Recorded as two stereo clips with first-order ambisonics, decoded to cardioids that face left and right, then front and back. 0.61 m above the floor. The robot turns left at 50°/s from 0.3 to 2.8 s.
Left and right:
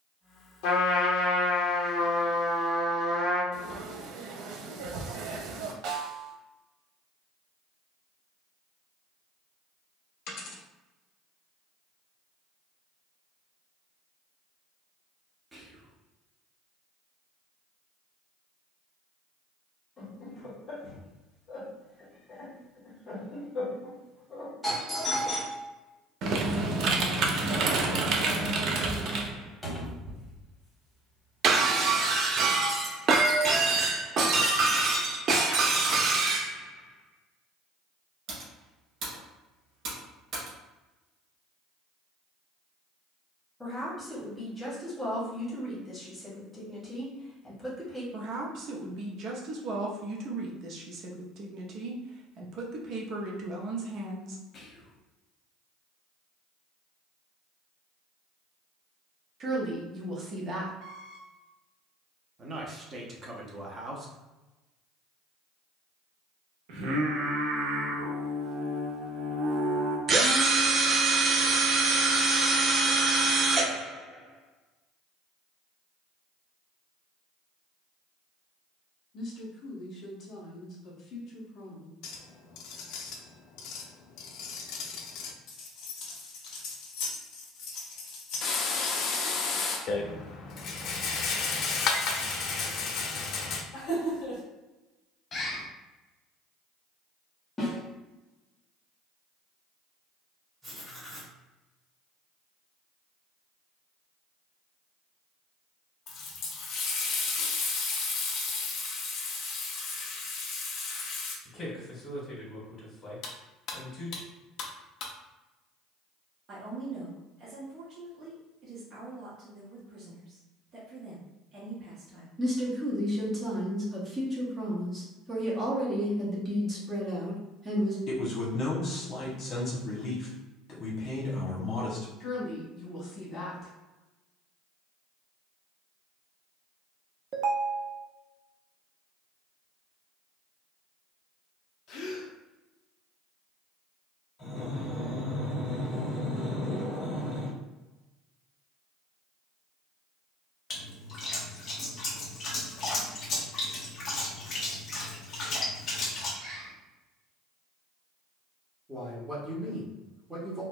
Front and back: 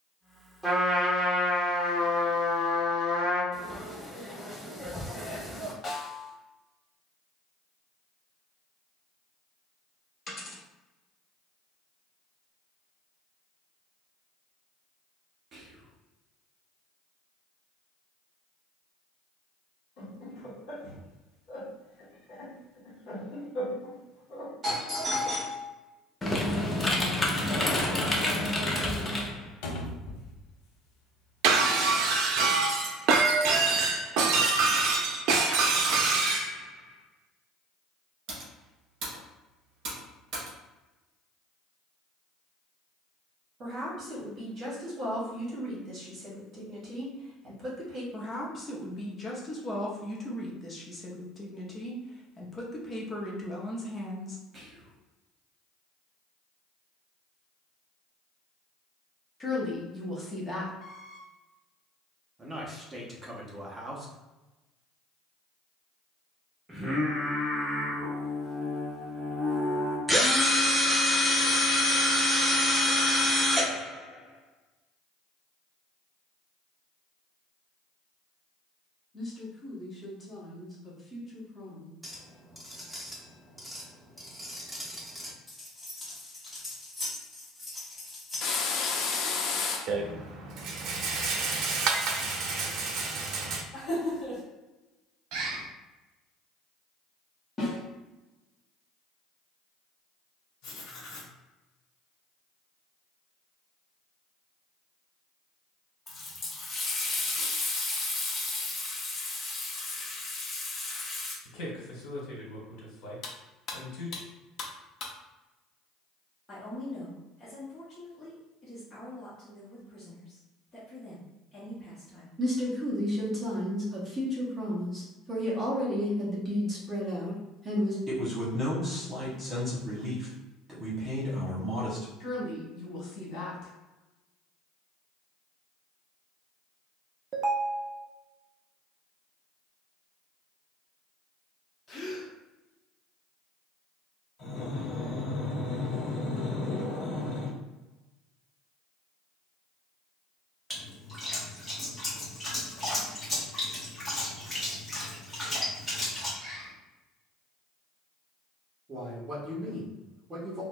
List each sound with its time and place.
0.6 s a trumpet: 95° left, 1.0 m; by 3.4 s 10° right, 1.0 m
3.5 s frying: 90° right, 0.5 m
5.8 s a snare drum: 65° right, 0.6 m
10.3 s a dropped coin: 65° left, 1.5 m
15.5 s whispering: 155° right, 0.8 m
20.0 s laughter: 10° left, 1.7 m
24.6 s a doorbell: 175° left, 1.5 m
26.2 s typing on a keyboard: 75° right, 0.5 m
29.6 s a cupboard door: straight ahead, 1.0 m
31.4 s breaking glass: 145° right, 0.6 m
38.3 s typing on a keyboard: 135° right, 1.6 m
43.6 s a woman speaking: 175° left, 1.2 m
48.1 s a woman speaking: 65° right, 0.7 m
54.5 s whispering: 130° left, 1.0 m
59.4 s a woman speaking: 65° right, 0.7 m
60.8 s a squeak: 65° left, 0.8 m
62.4 s a man speaking: 120° right, 0.7 m
66.7 s singing: 100° right, 0.7 m
70.1 s a drill: 100° right, 0.6 m
79.1 s a woman speaking: 70° left, 0.9 m
82.0 s a clink: 95° left, 0.6 m
85.5 s keys jangling: 80° left, 1.4 m
88.4 s frying: 45° left, 0.5 m
89.9 s a rattle: 135° left, 0.5 m
93.7 s laughter: 75° left, 1.4 m
95.3 s a bird: 155° left, 0.7 m
97.6 s a snare drum: 30° left, 1.1 m
100.6 s writing: 15° right, 1.2 m
106.1 s a running tap: 65° left, 0.7 m
111.5 s a man speaking: 20° left, 1.8 m
113.2 s cutlery clinking: 50° left, 0.6 m
116.5 s a woman speaking: 65° right, 1.0 m
122.4 s a woman speaking: 140° right, 0.7 m
128.1 s a man speaking: 115° left, 1.2 m
132.2 s a woman speaking: 25° left, 1.9 m
137.3 s a ringtone: 125° right, 0.5 m
141.9 s a gasp: 60° left, 0.8 m
144.4 s breathing: 35° left, 1.8 m
150.7 s a splash: 80° left, 1.2 m
156.4 s a bird: 115° right, 1.9 m
158.9 s a man speaking: 155° right, 1.0 m